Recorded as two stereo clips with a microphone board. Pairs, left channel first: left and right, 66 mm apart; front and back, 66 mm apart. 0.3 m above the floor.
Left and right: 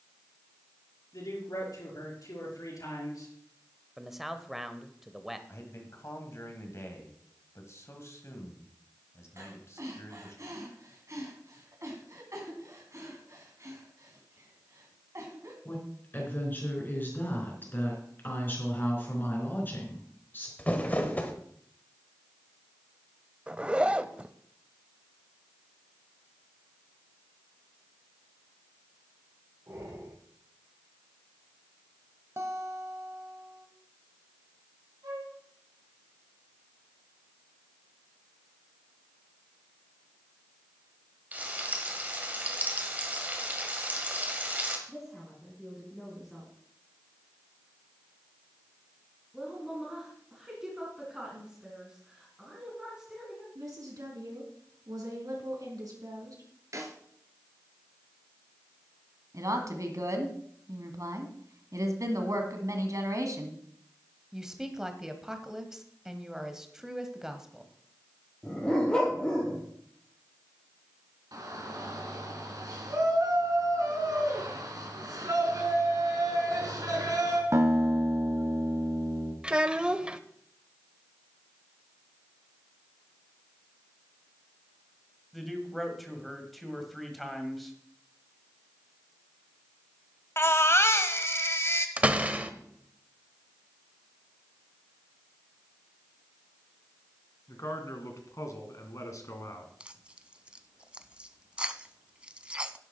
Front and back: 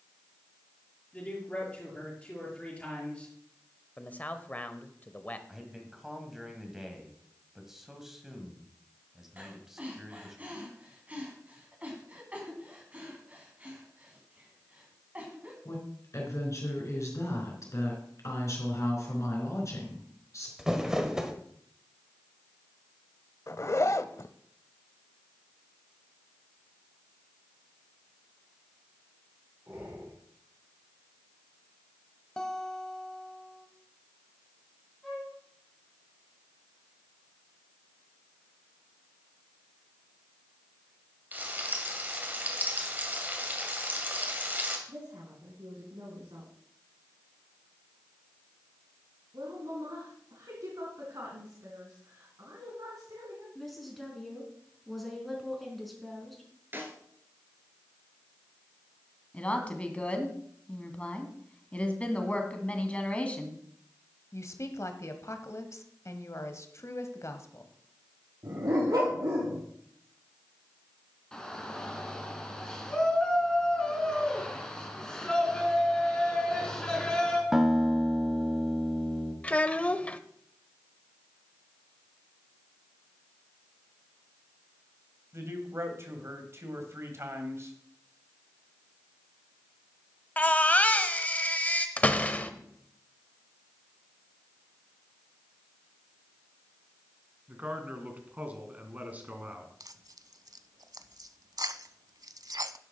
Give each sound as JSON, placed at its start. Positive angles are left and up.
{"t": 1.1, "sound": "a man speaking", "azimuth_deg": 70, "distance_m": 5.5}
{"t": 4.0, "sound": "a man speaking", "azimuth_deg": -10, "distance_m": 0.9}
{"t": 5.5, "sound": "a man speaking", "azimuth_deg": 100, "distance_m": 2.0}
{"t": 9.4, "sound": "breathing", "azimuth_deg": -115, "distance_m": 2.5}
{"t": 15.7, "sound": "a woman speaking", "azimuth_deg": 35, "distance_m": 4.0}
{"t": 20.6, "sound": "crumpling", "azimuth_deg": 110, "distance_m": 1.4}
{"t": 23.5, "sound": "a zipper", "azimuth_deg": -20, "distance_m": 0.5}
{"t": 29.7, "sound": "breathing", "azimuth_deg": -120, "distance_m": 6.0}
{"t": 32.4, "sound": "a guitar", "azimuth_deg": -75, "distance_m": 1.3}
{"t": 35.0, "sound": "a flute", "azimuth_deg": -85, "distance_m": 4.0}
{"t": 41.3, "sound": "frying", "azimuth_deg": -135, "distance_m": 1.9}
{"t": 44.9, "sound": "a woman speaking", "azimuth_deg": -175, "distance_m": 3.0}
{"t": 49.3, "sound": "a woman speaking", "azimuth_deg": -165, "distance_m": 3.0}
{"t": 53.5, "sound": "a woman speaking", "azimuth_deg": -90, "distance_m": 4.0}
{"t": 56.7, "sound": "a snare drum", "azimuth_deg": -125, "distance_m": 1.8}
{"t": 59.3, "sound": "a woman speaking", "azimuth_deg": -70, "distance_m": 1.9}
{"t": 64.3, "sound": "a woman speaking", "azimuth_deg": -10, "distance_m": 1.4}
{"t": 68.4, "sound": "a dog barking", "azimuth_deg": 165, "distance_m": 4.0}
{"t": 71.3, "sound": "a shout", "azimuth_deg": -80, "distance_m": 3.0}
{"t": 77.5, "sound": "a guitar", "azimuth_deg": -100, "distance_m": 2.0}
{"t": 79.4, "sound": "a child speaking", "azimuth_deg": -35, "distance_m": 0.6}
{"t": 85.3, "sound": "a man speaking", "azimuth_deg": 180, "distance_m": 2.0}
{"t": 90.4, "sound": "a baby crying", "azimuth_deg": 60, "distance_m": 1.0}
{"t": 92.0, "sound": "a door slam", "azimuth_deg": -45, "distance_m": 0.7}
{"t": 97.5, "sound": "a man speaking", "azimuth_deg": 115, "distance_m": 2.5}
{"t": 99.8, "sound": "tearing paper", "azimuth_deg": -160, "distance_m": 0.5}